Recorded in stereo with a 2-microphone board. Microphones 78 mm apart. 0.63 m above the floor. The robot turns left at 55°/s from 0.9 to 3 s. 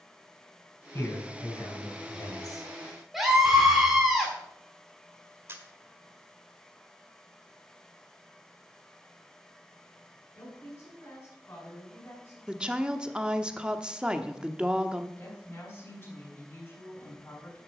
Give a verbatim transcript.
Here, lay down with Venice. Don't be too fast, Father will be back soon. The child's eyes caught sight of the dog on... Death now seemed to be the usual and proper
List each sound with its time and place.
0.9 s a man speaking: 140° left, 5.5 m; by 2.7 s 45° left, 5.5 m
3.1 s a scream: 5° right (ahead or behind), 1.7 m
5.5 s a camera shutter: 35° right (ahead or behind), 1.5 m
10.3 s a woman speaking: 35° left (ahead or behind), 6 m
12.5 s a woman speaking: 10° right (ahead or behind), 1.0 m
15.2 s a woman speaking: 35° left (ahead or behind), 5.5 m